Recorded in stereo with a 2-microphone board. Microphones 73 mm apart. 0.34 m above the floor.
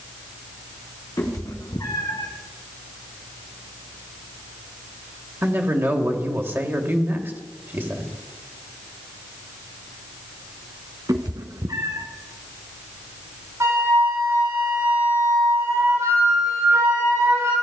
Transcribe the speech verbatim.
"I never know what you will say or do next," she said.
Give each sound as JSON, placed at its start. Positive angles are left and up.
{"t": 1.2, "sound": "a cat meowing", "side_deg": 50, "distance_m": 2.5}
{"t": 5.4, "sound": "a man speaking", "side_deg": -30, "distance_m": 1.7}
{"t": 11.1, "sound": "a cat meowing", "side_deg": -55, "distance_m": 1.2}
{"t": 13.6, "sound": "a flute", "side_deg": -45, "distance_m": 7.0}